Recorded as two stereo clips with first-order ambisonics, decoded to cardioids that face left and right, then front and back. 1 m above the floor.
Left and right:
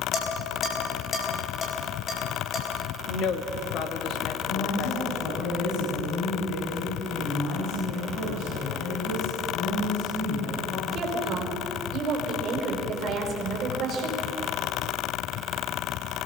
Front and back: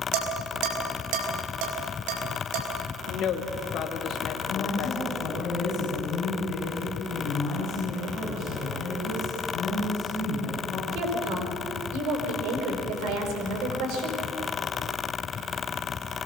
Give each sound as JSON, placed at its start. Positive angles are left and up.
{"t": 0.1, "sound": "dishes clattering", "azimuth_deg": 155, "distance_m": 3.5}
{"t": 3.1, "sound": "a woman speaking", "azimuth_deg": 45, "distance_m": 1.9}
{"t": 4.5, "sound": "a woman speaking", "azimuth_deg": 60, "distance_m": 6.0}
{"t": 10.9, "sound": "a woman speaking", "azimuth_deg": -150, "distance_m": 4.5}